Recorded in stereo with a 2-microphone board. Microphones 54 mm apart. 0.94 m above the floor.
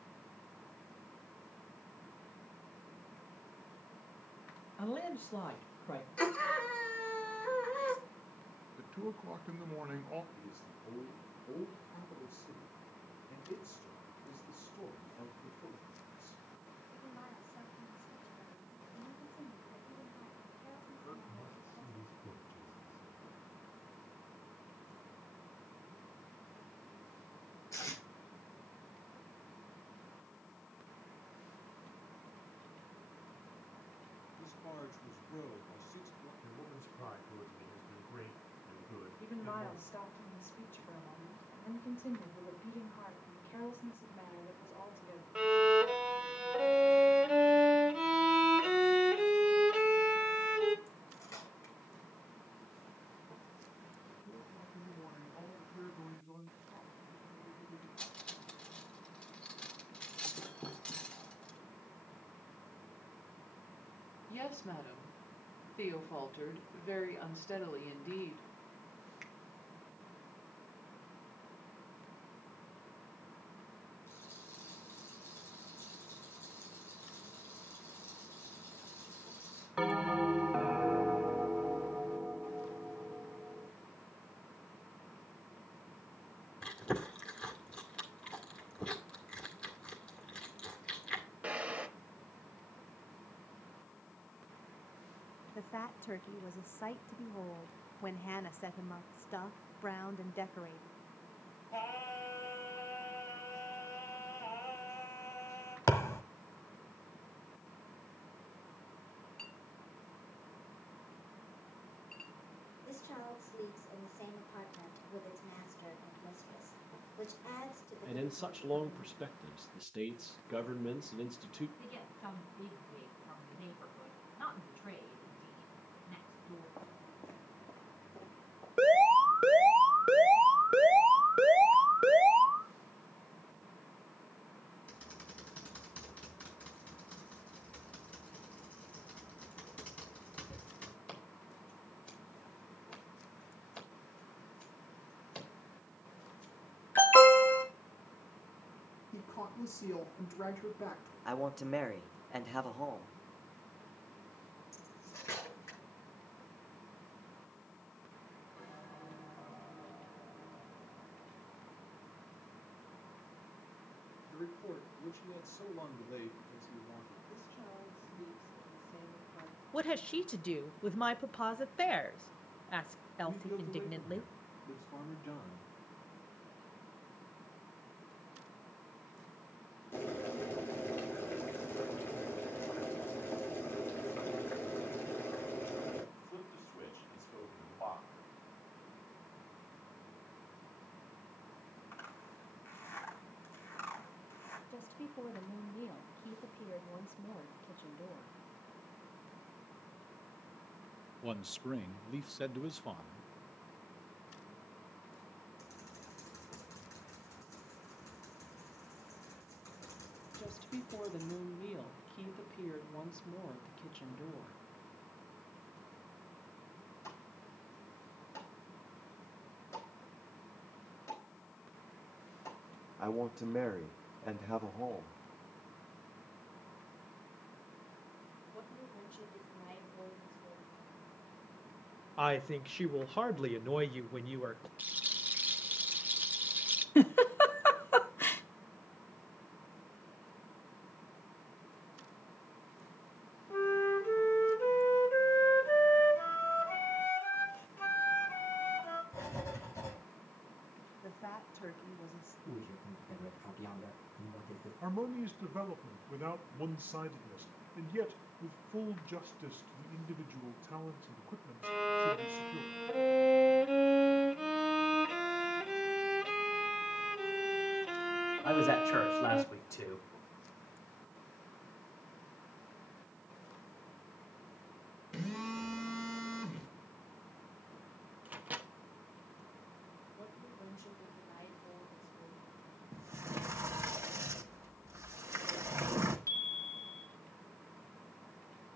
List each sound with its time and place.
4.8 s a man speaking: 25° left (ahead or behind), 1.6 m; by 6.1 s 60° left (ahead or behind), 1.6 m
6.2 s a scream: 25° left (ahead or behind), 3 m
8.8 s a man speaking: 25° right (ahead or behind), 1.2 m
10.3 s a man speaking: 55° left (ahead or behind), 8 m
16.9 s a woman speaking: 25° left (ahead or behind), 5.5 m
21.0 s a man speaking: 50° left (ahead or behind), 8 m
27.7 s tape being pulled: 90° left, 3.5 m
34.4 s a man speaking: 75° left (ahead or behind), 1.9 m
36.4 s a man speaking: 55° left (ahead or behind), 7.5 m
39.2 s a woman speaking: 50° left (ahead or behind), 3 m
45.4 s a violin: 15° right (ahead or behind), 1.3 m
50.9 s cutlery clinking: 90° left, 3 m
54.1 s a man speaking: 45° left (ahead or behind), 7 m
58.0 s cutlery clinking: 20° left (ahead or behind), 1.3 m
64.3 s a woman speaking: 45° left (ahead or behind), 2.0 m
69.2 s a finger snap: 5° right (ahead or behind), 1.2 m
74.1 s a rattle: 50° left (ahead or behind), 4 m
79.8 s a bell: 10° right (ahead or behind), 0.8 m
86.6 s chewing: 20° left (ahead or behind), 2 m
91.4 s a drawer: 25° right (ahead or behind), 0.8 m
95.5 s a woman speaking: 45° left (ahead or behind), 0.5 m
101.7 s singing: 75° left (ahead or behind), 2.5 m
105.9 s a thud: 65° left (ahead or behind), 1.4 m
109.4 s a clink: 15° left (ahead or behind), 1.4 m
112.8 s a woman speaking: 65° left (ahead or behind), 3.5 m
118.0 s a man speaking: 10° right (ahead or behind), 1.0 m
121.8 s a woman speaking: 35° left (ahead or behind), 6.5 m
126.8 s footsteps: 40° left (ahead or behind), 2.5 m; by 128.7 s 55° left (ahead or behind), 4.5 m
128.8 s an alarm: 15° right (ahead or behind), 0.7 m
134.9 s typing on a keyboard: 25° left (ahead or behind), 4.5 m
141.1 s scissors: 20° left (ahead or behind), 3.5 m
146.9 s an alarm: 45° left (ahead or behind), 2.5 m
149.1 s a woman speaking: 70° left (ahead or behind), 1.7 m
151.2 s a man speaking: 5° left (ahead or behind), 1.1 m
154.7 s cutlery clinking: 70° left (ahead or behind), 7.5 m
158.6 s a bell: 30° left (ahead or behind), 4 m
164.3 s a man speaking: 65° left (ahead or behind), 2 m
167.3 s a woman speaking: 55° left (ahead or behind), 5 m
169.7 s a woman speaking: 20° left (ahead or behind), 0.6 m
173.3 s a man speaking: 75° left (ahead or behind), 1.5 m
179.9 s boiling: 45° left (ahead or behind), 3 m
186.1 s a man speaking: 60° left (ahead or behind), 4.5 m
191.9 s a zipper: 50° left (ahead or behind), 2 m
194.7 s a woman speaking: 40° left (ahead or behind), 1.2 m
201.2 s a man speaking: 5° right (ahead or behind), 0.5 m
205.6 s typing on a keyboard: 85° left, 5.5 m
210.4 s a woman speaking: 20° left (ahead or behind), 1.4 m
217.0 s a pop: 70° left (ahead or behind), 4 m
223.0 s a man speaking: 5° right (ahead or behind), 0.9 m
228.5 s a woman speaking: 25° left (ahead or behind), 5 m
232.2 s a woman speaking: 5° right (ahead or behind), 0.6 m
234.8 s a rattle: 35° right (ahead or behind), 0.6 m
236.9 s a giggle: 45° left (ahead or behind), 0.6 m
243.5 s a flute: 45° left (ahead or behind), 1.9 m
249.1 s writing: 70° left (ahead or behind), 5 m
251.0 s a woman speaking: 55° left (ahead or behind), 1.5 m
252.4 s a man speaking: 60° left (ahead or behind), 8 m
254.8 s a man speaking: 35° right (ahead or behind), 1.2 m
261.6 s a violin: 10° right (ahead or behind), 0.7 m
268.4 s a man speaking: 75° left (ahead or behind), 2.5 m
275.1 s a phone buzzing: 5° left (ahead or behind), 2 m
278.2 s a microwave: 30° right (ahead or behind), 0.9 m
280.1 s a woman speaking: 80° left, 3.5 m
282.9 s a sliding door: 65° right (ahead or behind), 1.4 m
286.3 s a chime: 65° left (ahead or behind), 2 m